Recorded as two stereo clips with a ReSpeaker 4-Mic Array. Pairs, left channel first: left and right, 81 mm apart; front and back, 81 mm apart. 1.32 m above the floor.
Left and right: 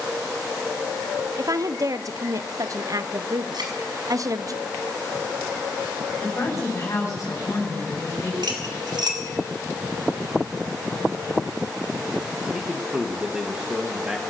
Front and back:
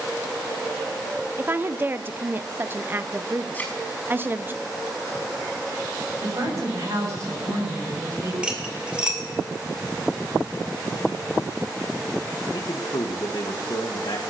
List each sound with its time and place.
1.4 s a woman speaking: 120° right, 0.6 m
3.5 s a thud: 70° right, 6 m
6.2 s a woman speaking: 135° left, 6 m
8.4 s cutlery clinking: 100° right, 2.5 m
12.5 s a man speaking: 10° right, 1.2 m